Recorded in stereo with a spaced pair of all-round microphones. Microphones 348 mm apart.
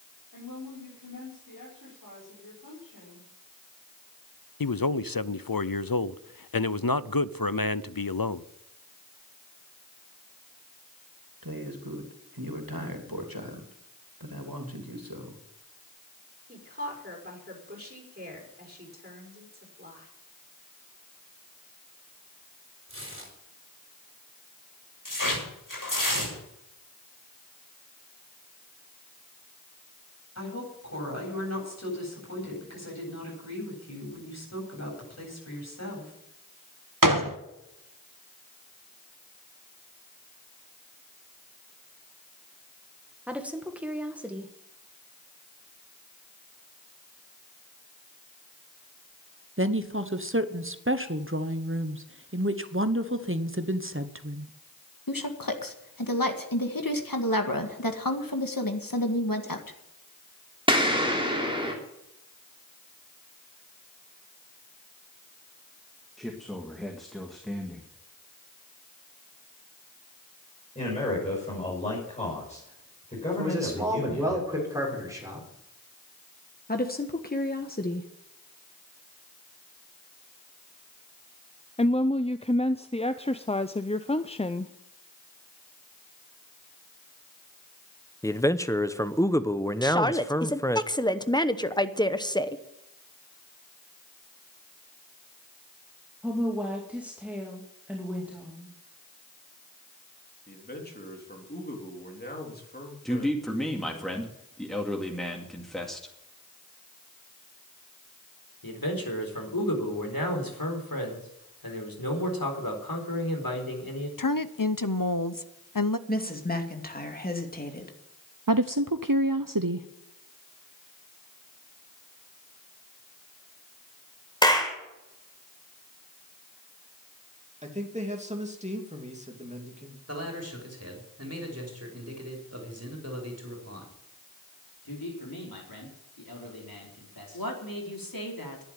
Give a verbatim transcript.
And when will you commence the exercise of your function? He was only seventy-four years old, and it was not good for a man to be alone. Today is good, and you are tired, poor child, but I wanted you so. He caught her by her bushy hair as she turned to fly. I hope, Cora, you are not still disappointed because I did not agree with you when you spoke about the place for yourself. Out of simple curiosity. Then he thought of certain special drawing rooms in which wonderful things had been said to him. Two sharp clicks, and the light in the hideous candelabra that hung from the ceiling suddenly went out. Chips overhead still standing. In America, from a light cause, the government was a small but well-equipped carpenter shop. Out of simple curiosity. And when will you commence the exercise of your function? The adventurers from Oogaboo were now his firm friends. Charlotte is an excellent manager, I dare say. Homo wagged his tail and went on. The adventurers from Oogaboo were now his firm friends. Too deep for me, my friend, the elderly man confessed. The adventurers from Oogaboo were now his firm friends, and there was no more talk about conquering and binding any... Turn it into molds and let... Missus McIntyre hesitated. Out of simple curiosity. I think they have some esteem for me, said the mendicant. The latter shook his head and made a gesture indicative of his inability to reply. Too deep for me, my friend, the elderly man confessed. What made you say that?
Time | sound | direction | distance
0.3 | a woman speaking | 65° left (ahead or behind) | 6 m
4.6 | a man speaking | 75° left (ahead or behind) | 0.6 m
11.4 | a man speaking | 80° right | 3 m
16.5 | a woman speaking | 25° right (ahead or behind) | 6 m
22.9 | tearing paper | 35° right (ahead or behind) | 4.5 m
25.1 | tearing paper | 65° left (ahead or behind) | 7.5 m
30.4 | a woman speaking | 50° left (ahead or behind) | 9 m
37.0 | a gunshot | 65° right (ahead or behind) | 1.1 m
43.3 | a woman speaking | 5° right (ahead or behind) | 2 m
49.6 | a woman speaking | 35° right (ahead or behind) | 1.1 m
55.1 | a woman speaking | 70° left (ahead or behind) | 1.9 m
60.7 | an explosion | 15° right (ahead or behind) | 3 m
66.2 | a man speaking | centre (ahead or behind) | 1.9 m
70.8 | a man speaking | 20° left (ahead or behind) | 5.5 m
73.4 | a man speaking | 10° right (ahead or behind) | 6.5 m
76.7 | a woman speaking | 25° left (ahead or behind) | 1.2 m
81.8 | a woman speaking | 20° left (ahead or behind) | 0.5 m
88.2 | a man speaking | 10° left (ahead or behind) | 0.8 m
89.8 | a woman speaking | 10° left (ahead or behind) | 0.9 m
96.2 | a woman speaking | 5° right (ahead or behind) | 2.5 m
100.5 | a man speaking | 25° left (ahead or behind) | 3.5 m
103.0 | a man speaking | centre (ahead or behind) | 2 m
108.6 | a man speaking | 75° left (ahead or behind) | 4.5 m
114.2 | a woman speaking | 65° left (ahead or behind) | 0.8 m
116.1 | a woman speaking | 25° left (ahead or behind) | 2.5 m
118.5 | a woman speaking | 65° right (ahead or behind) | 0.6 m
124.4 | a clap | 10° left (ahead or behind) | 3 m
127.6 | a man speaking | 20° right (ahead or behind) | 3 m
130.1 | a man speaking | 45° right (ahead or behind) | 4 m
134.8 | a man speaking | 85° left | 4.5 m
137.3 | a woman speaking | 75° left (ahead or behind) | 4 m